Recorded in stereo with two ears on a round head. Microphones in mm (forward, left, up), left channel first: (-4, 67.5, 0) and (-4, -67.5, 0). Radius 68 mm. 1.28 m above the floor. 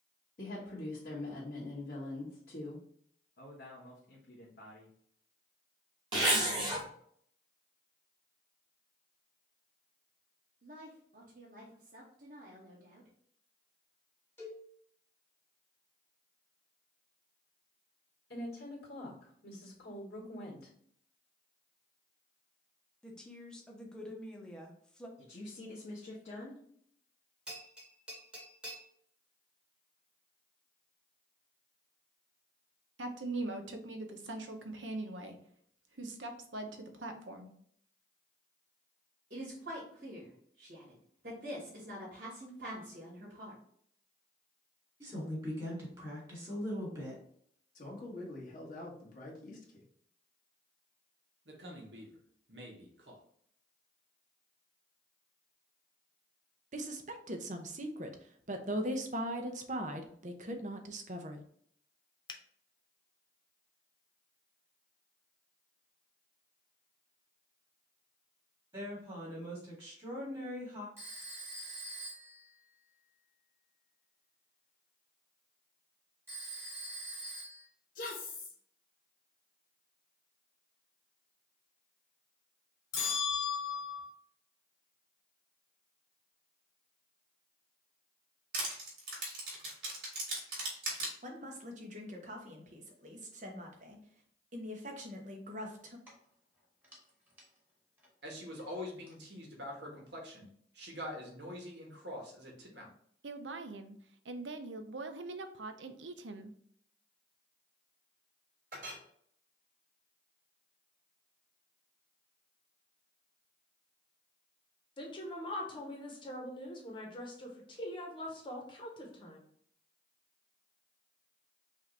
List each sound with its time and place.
0.4 s a woman speaking: 60° left (ahead or behind), 1.8 m
3.4 s a man speaking: 70° left (ahead or behind), 1.2 m
6.1 s a zipper: 30° right (ahead or behind), 1.9 m
10.6 s a woman speaking: 60° right (ahead or behind), 1.0 m
14.4 s a cowbell: 15° left (ahead or behind), 1.3 m
18.3 s a woman speaking: 70° left (ahead or behind), 2 m
23.0 s a woman speaking: 5° left (ahead or behind), 0.8 m
25.2 s a woman speaking: 40° left (ahead or behind), 1.1 m
27.5 s a bell: 5° right (ahead or behind), 1.3 m
33.0 s a woman speaking: 85° right, 0.8 m
39.3 s a woman speaking: 65° right (ahead or behind), 2.5 m
45.0 s a woman speaking: 25° right (ahead or behind), 2 m
47.8 s a man speaking: 55° left (ahead or behind), 1.7 m
51.5 s a man speaking: 75° right (ahead or behind), 1.2 m
56.7 s a woman speaking: 45° right (ahead or behind), 0.7 m
62.3 s a finger snap: 25° left (ahead or behind), 0.5 m
68.7 s a woman speaking: 30° right (ahead or behind), 2.5 m
71.0 s a phone ringing: 15° right (ahead or behind), 1.6 m
78.0 s a woman speaking: 65° left (ahead or behind), 1.2 m
82.9 s a bell: 80° left, 2 m
88.5 s crushing: 70° right (ahead or behind), 3 m
91.2 s a woman speaking: 45° right (ahead or behind), 1.1 m
96.1 s keys jangling: 10° right (ahead or behind), 1.5 m
98.2 s a man speaking: 75° right (ahead or behind), 1.5 m
103.2 s a woman speaking: 80° right, 0.5 m
108.7 s a clink: 55° right (ahead or behind), 3 m
115.0 s a woman speaking: 30° left (ahead or behind), 1.0 m